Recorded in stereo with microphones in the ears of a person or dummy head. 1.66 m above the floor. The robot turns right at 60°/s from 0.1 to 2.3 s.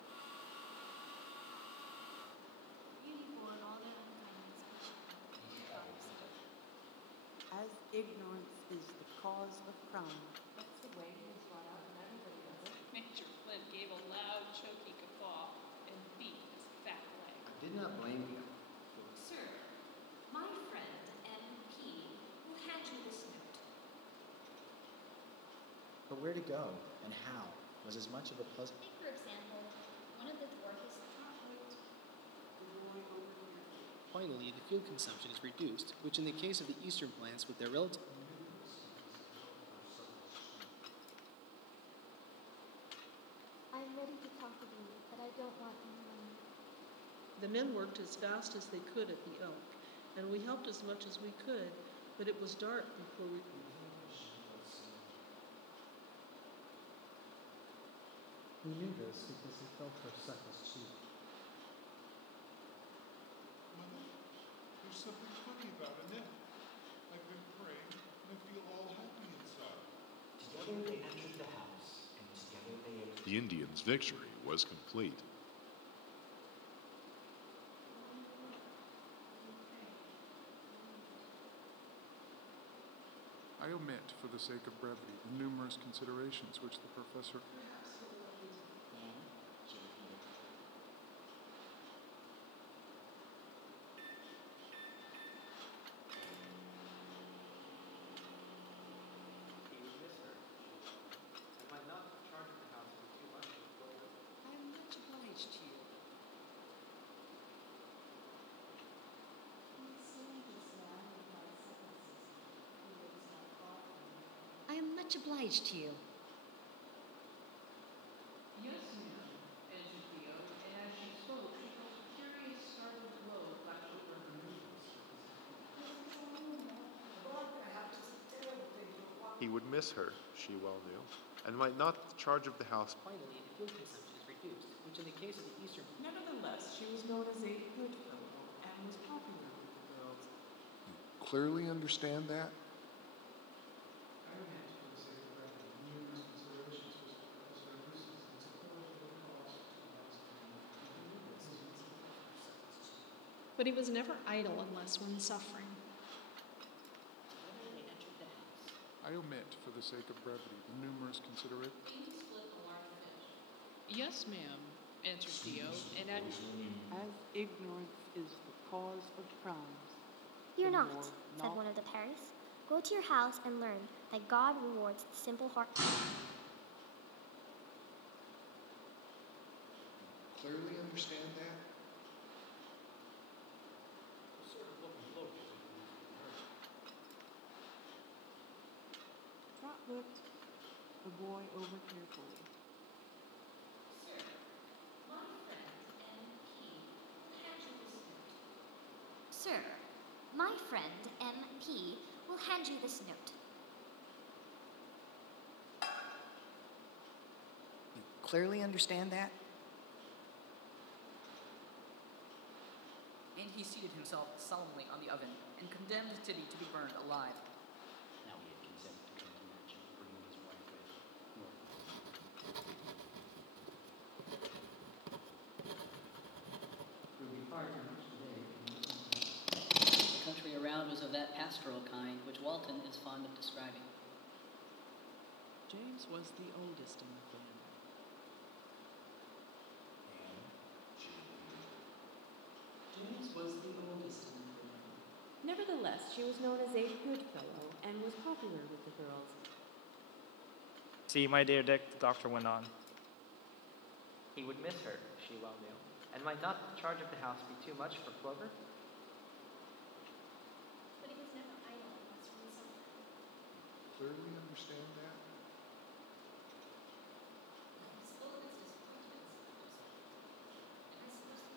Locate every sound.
2.9 s a woman speaking: 85° right, 1.8 m
5.3 s a man speaking: 20° left (ahead or behind), 8 m
7.5 s a woman speaking: 60° left (ahead or behind), 1.3 m
10.6 s a woman speaking: 10° left (ahead or behind), 3.5 m
12.9 s a woman speaking: 50° left (ahead or behind), 3 m
17.5 s a man speaking: 80° left, 2.5 m
19.2 s a woman speaking: 80° left, 5 m
26.1 s a man speaking: 15° right (ahead or behind), 1.5 m
28.8 s a woman speaking: 35° left (ahead or behind), 3.5 m
31.1 s a woman speaking: 70° right (ahead or behind), 3 m
34.1 s a man speaking: 50° right (ahead or behind), 0.6 m
38.1 s a man speaking: 20° left (ahead or behind), 6.5 m
43.7 s a woman speaking: 25° left (ahead or behind), 1.3 m
47.4 s a woman speaking: 50° right (ahead or behind), 1.1 m
53.5 s a man speaking: 65° right (ahead or behind), 9.5 m
58.6 s a man speaking: 15° left (ahead or behind), 1.4 m
63.7 s a man speaking: 40° left (ahead or behind), 2.5 m
70.4 s a man speaking: 5° right (ahead or behind), 7.5 m
73.2 s a man speaking: 75° left (ahead or behind), 0.7 m
77.8 s a woman speaking: 45° right (ahead or behind), 9 m
83.6 s a man speaking: 60° right (ahead or behind), 0.5 m
87.5 s a woman speaking: 50° right (ahead or behind), 10 m
88.8 s a man speaking: 25° right (ahead or behind), 1.9 m
94.0 s a microwave: 70° right (ahead or behind), 3 m
99.7 s a man speaking: 15° left (ahead or behind), 4.5 m
104.4 s a woman speaking: 60° left (ahead or behind), 2.5 m
109.8 s a woman speaking: 25° right (ahead or behind), 2.5 m
114.7 s a woman speaking: 50° right (ahead or behind), 1.1 m
118.5 s a woman speaking: 55° right (ahead or behind), 2.5 m
124.2 s a man speaking: 15° right (ahead or behind), 3.5 m
125.7 s a woman speaking: 40° right (ahead or behind), 10 m
127.2 s a man speaking: 20° right (ahead or behind), 10 m
129.4 s a man speaking: 80° left, 0.8 m
133.1 s a man speaking: 10° right (ahead or behind), 2 m
136.0 s a woman speaking: 60° left (ahead or behind), 3 m
140.9 s a man speaking: 25° left (ahead or behind), 0.7 m
144.2 s a man speaking: 50° right (ahead or behind), 10 m
150.9 s a man speaking: 70° left (ahead or behind), 6.5 m
153.6 s a woman speaking: 50° left (ahead or behind), 1.4 m
157.3 s a man speaking: 5° left (ahead or behind), 4 m
159.0 s a man speaking: 55° left (ahead or behind), 1.0 m
161.8 s a woman speaking: 65° right (ahead or behind), 5.5 m
163.9 s a woman speaking: 45° left (ahead or behind), 1.0 m
165.2 s a man speaking: 55° left (ahead or behind), 6 m
166.9 s a woman speaking: 5° right (ahead or behind), 1.1 m
170.6 s a woman speaking: 60° right (ahead or behind), 0.6 m
175.8 s a door slam: 15° right (ahead or behind), 9.5 m
180.0 s a man speaking: 45° left (ahead or behind), 3 m
184.4 s a man speaking: 35° left (ahead or behind), 4.5 m
189.6 s a woman speaking: 10° right (ahead or behind), 0.8 m
193.9 s a woman speaking: 30° right (ahead or behind), 9 m
199.3 s a woman speaking: 75° right (ahead or behind), 1.2 m
205.8 s a bell: 60° left (ahead or behind), 4 m
207.9 s a man speaking: 55° left (ahead or behind), 0.8 m
213.4 s a man speaking: 55° right (ahead or behind), 1.2 m
218.2 s a man speaking: 5° left (ahead or behind), 3 m
221.7 s writing: 70° right (ahead or behind), 1.0 m
227.2 s a man speaking: 15° left (ahead or behind), 4 m
228.7 s tape being pulled: 5° left (ahead or behind), 2.5 m
230.1 s a man speaking: 5° left (ahead or behind), 3 m
235.7 s a woman speaking: 55° right (ahead or behind), 0.8 m
240.1 s a man speaking: 60° left (ahead or behind), 4.5 m
242.9 s a woman speaking: 75° right (ahead or behind), 8 m
245.4 s a woman speaking: 45° right (ahead or behind), 0.7 m
251.1 s a man speaking: 50° left (ahead or behind), 0.5 m
254.4 s a man speaking: 10° right (ahead or behind), 2.5 m
261.0 s a woman speaking: 10° left (ahead or behind), 6.5 m
263.5 s a man speaking: 70° left (ahead or behind), 1.5 m
267.8 s a man speaking: 60° right (ahead or behind), 5.5 m